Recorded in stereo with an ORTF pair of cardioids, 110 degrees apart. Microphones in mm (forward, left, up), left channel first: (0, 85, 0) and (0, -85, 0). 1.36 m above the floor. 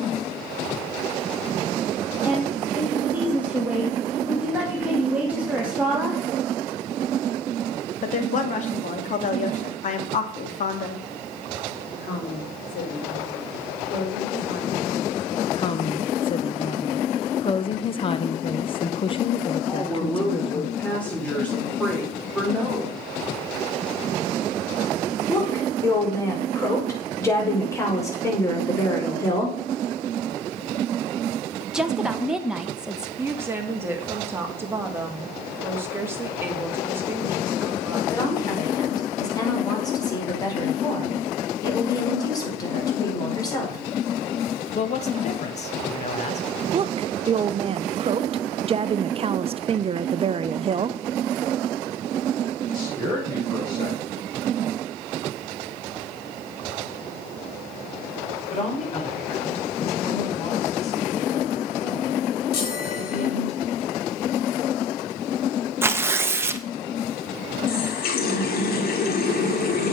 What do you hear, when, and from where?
2.2 s a woman speaking: 10° right, 2.5 m
8.0 s a woman speaking: 45° left, 2.5 m
12.0 s a woman speaking: 70° left, 4.5 m
15.5 s a woman speaking: 35° left, 1.1 m
19.7 s a woman speaking: 10° left, 4 m
25.3 s a woman speaking: 20° left, 5.5 m
31.7 s a woman speaking: 5° right, 1.3 m
33.2 s a woman speaking: 15° right, 3 m
38.1 s a woman speaking: 20° left, 5.5 m
44.7 s a man speaking: 45° left, 1.7 m
46.7 s a woman speaking: 35° right, 0.8 m
52.7 s a man speaking: 20° left, 7.5 m
58.5 s a woman speaking: 40° left, 5 m
62.5 s a chime: 65° left, 3 m
65.8 s tearing paper: 15° right, 1.1 m
67.7 s a running tap: 65° left, 2.5 m